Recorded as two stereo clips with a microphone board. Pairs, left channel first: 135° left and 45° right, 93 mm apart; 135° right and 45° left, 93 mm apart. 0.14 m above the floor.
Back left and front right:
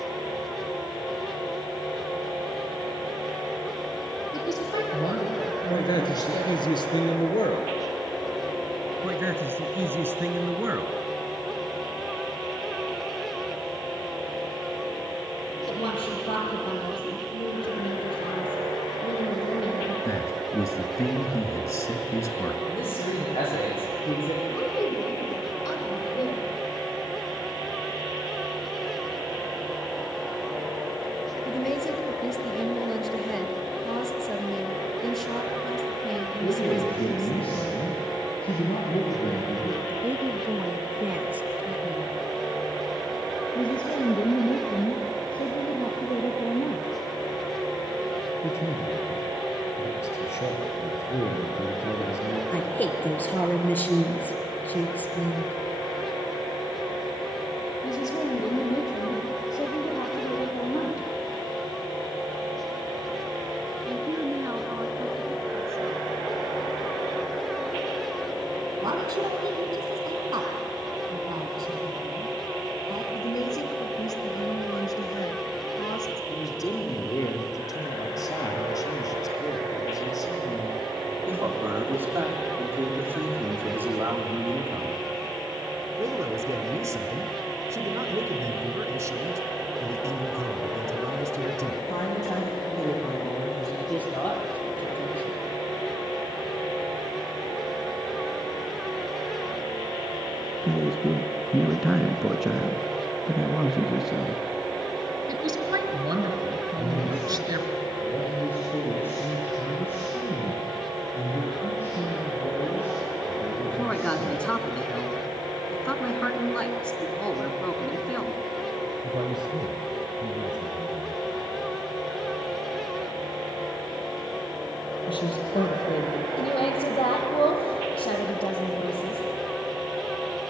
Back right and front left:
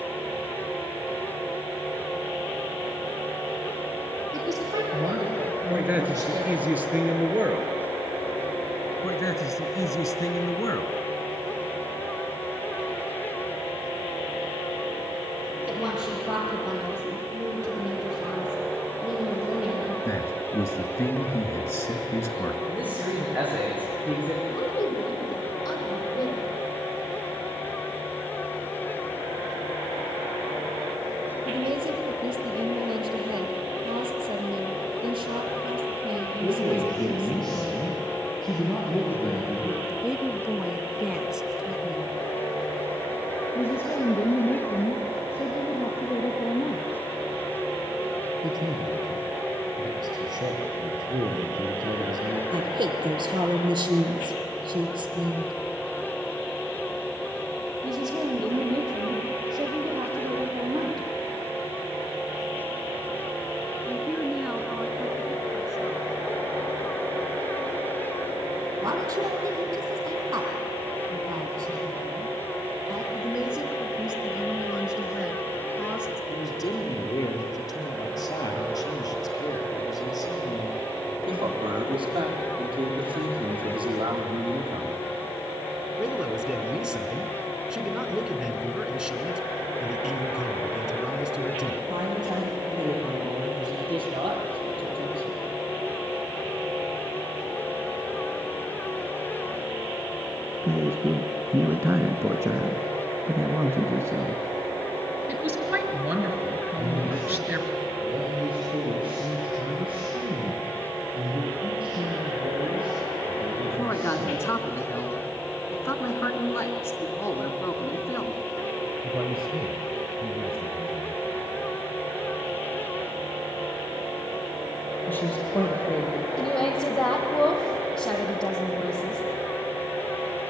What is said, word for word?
Why? Boy, that is the easiest thing in the world. Boy, that is the easiest thing in the world. Once you talk about it, move to the neighbor's house, leaving the door open. That was the thing he had set his heart on. In this series of essays, he examined what do we learn about other women. The laser focused the inner lens ahead, paused suddenly, then shot past the plane and exposed the inside. He did not look very eager. The baby boy advanced, threatening. Resisting diminution, so we would have to wait a whole month. He told me it was too sharp and threw him into the part of his hand. I hate those horrid machines, she exclaimed. Missus Wynne didn't return, so we would have to wait a whole month. I hear now how I felt about myself. Why don't you only do just step up? Replied the superman. At the laser focused the inner lens ahead, paused. It was dim and weird to turn outside as soon as you scared what was inside. He felt grown-up respect and came to thank him for his allowed him an income. Layla was getting used to something. She did not look at him eager as she entered, and the angry girl began to rise to her feet. Time and time to play with my mother as much as God. That is good. You were tired, poor child, but I wanted you so. It was quite wonderful how much everything all his toys seemed kind of shiny, and he touched my voice. Before I got to the top of the hill, I thought my heart and lights would all have broken and failed me. If I was scared, he would have taken me. She's quite afraid. Can you answer that, Wolf? Shouted a dozen voices.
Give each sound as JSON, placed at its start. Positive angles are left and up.
{"t": 4.3, "sound": "a woman speaking", "azimuth_deg": 90, "distance_m": 3.0}
{"t": 5.7, "sound": "a man speaking", "azimuth_deg": 115, "distance_m": 2.5}
{"t": 9.0, "sound": "a man speaking", "azimuth_deg": -100, "distance_m": 1.4}
{"t": 15.7, "sound": "a woman speaking", "azimuth_deg": 125, "distance_m": 4.5}
{"t": 20.1, "sound": "a man speaking", "azimuth_deg": 175, "distance_m": 1.9}
{"t": 22.7, "sound": "a man speaking", "azimuth_deg": 120, "distance_m": 9.0}
{"t": 24.5, "sound": "a woman speaking", "azimuth_deg": -175, "distance_m": 6.0}
{"t": 31.4, "sound": "a woman speaking", "azimuth_deg": 50, "distance_m": 3.5}
{"t": 36.4, "sound": "a man speaking", "azimuth_deg": 140, "distance_m": 5.5}
{"t": 39.9, "sound": "a woman speaking", "azimuth_deg": -20, "distance_m": 1.0}
{"t": 43.5, "sound": "a woman speaking", "azimuth_deg": 160, "distance_m": 3.0}
{"t": 48.4, "sound": "a man speaking", "azimuth_deg": 80, "distance_m": 3.5}
{"t": 52.5, "sound": "a woman speaking", "azimuth_deg": 65, "distance_m": 2.5}
{"t": 57.8, "sound": "a woman speaking", "azimuth_deg": 85, "distance_m": 5.5}
{"t": 63.9, "sound": "a woman speaking", "azimuth_deg": -35, "distance_m": 1.3}
{"t": 68.8, "sound": "a woman speaking", "azimuth_deg": 0, "distance_m": 4.0}
{"t": 73.1, "sound": "a woman speaking", "azimuth_deg": 120, "distance_m": 2.0}
{"t": 76.3, "sound": "a man speaking", "azimuth_deg": 180, "distance_m": 3.5}
{"t": 81.3, "sound": "a man speaking", "azimuth_deg": 25, "distance_m": 5.0}
{"t": 86.0, "sound": "a man speaking", "azimuth_deg": -30, "distance_m": 1.6}
{"t": 91.9, "sound": "a woman speaking", "azimuth_deg": 85, "distance_m": 10.0}
{"t": 93.8, "sound": "a man speaking", "azimuth_deg": 65, "distance_m": 5.0}
{"t": 100.6, "sound": "a man speaking", "azimuth_deg": 35, "distance_m": 1.1}
{"t": 105.3, "sound": "a woman speaking", "azimuth_deg": -15, "distance_m": 2.5}
{"t": 106.8, "sound": "a man speaking", "azimuth_deg": 70, "distance_m": 6.5}
{"t": 113.7, "sound": "a man speaking", "azimuth_deg": -160, "distance_m": 1.8}
{"t": 119.0, "sound": "a man speaking", "azimuth_deg": -20, "distance_m": 1.9}
{"t": 125.1, "sound": "a woman speaking", "azimuth_deg": 160, "distance_m": 3.0}
{"t": 126.4, "sound": "a woman speaking", "azimuth_deg": 145, "distance_m": 4.5}